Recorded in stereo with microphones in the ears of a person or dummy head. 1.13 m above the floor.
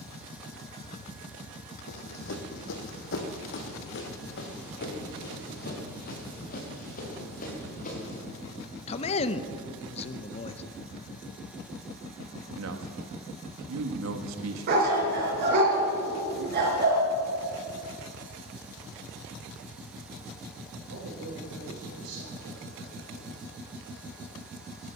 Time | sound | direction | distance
1.9 | running footsteps | 60° left (ahead or behind) | 2.5 m
8.9 | a man speaking | 35° left (ahead or behind) | 0.7 m
12.5 | a man speaking | 75° right (ahead or behind) | 1.4 m
14.7 | a dog barking | 55° right (ahead or behind) | 4.5 m
20.9 | a woman speaking | 85° right | 3.5 m